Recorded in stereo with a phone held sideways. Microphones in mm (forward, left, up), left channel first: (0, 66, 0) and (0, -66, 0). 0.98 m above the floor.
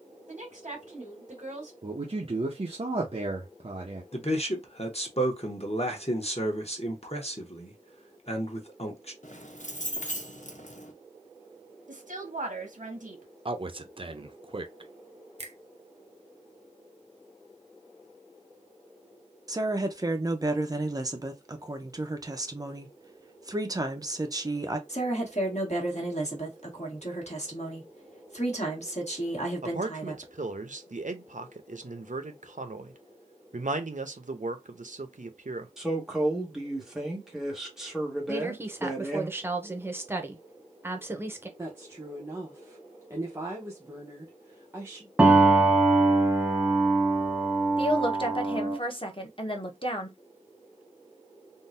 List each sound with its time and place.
0.3 s a woman speaking: 65° right (ahead or behind), 1.9 m
1.8 s a man speaking: 50° right (ahead or behind), 0.6 m
4.1 s a man speaking: 50° left (ahead or behind), 0.9 m
9.2 s keys jangling: 70° left (ahead or behind), 0.6 m
11.9 s a woman speaking: 75° right (ahead or behind), 1.4 m
13.4 s a man speaking: 40° right (ahead or behind), 0.5 m
15.4 s a finger snap: 55° right (ahead or behind), 0.7 m
19.5 s a woman speaking: 30° right (ahead or behind), 0.6 m
24.9 s a woman speaking: 60° left (ahead or behind), 1.2 m
29.6 s a man speaking: 75° right (ahead or behind), 0.6 m
35.8 s a man speaking: 5° right (ahead or behind), 1.2 m
38.3 s a woman speaking: 15° right (ahead or behind), 0.7 m
41.6 s a woman speaking: 20° right (ahead or behind), 0.9 m
45.2 s a piano: 10° right (ahead or behind), 0.6 m
47.8 s a woman speaking: 40° left (ahead or behind), 0.7 m